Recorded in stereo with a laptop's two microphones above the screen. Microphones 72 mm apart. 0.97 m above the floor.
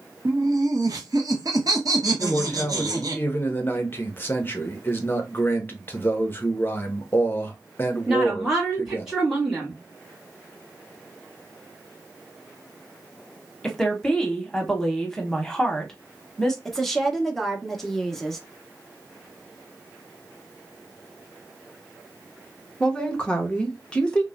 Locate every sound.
0.2 s laughter: 60° right (ahead or behind), 0.8 m
2.2 s a man speaking: 30° left (ahead or behind), 0.9 m
8.1 s a woman speaking: centre (ahead or behind), 1.4 m
13.6 s a woman speaking: 5° left (ahead or behind), 0.6 m
16.6 s a woman speaking: 5° left (ahead or behind), 0.7 m
22.8 s a woman speaking: 15° left (ahead or behind), 0.9 m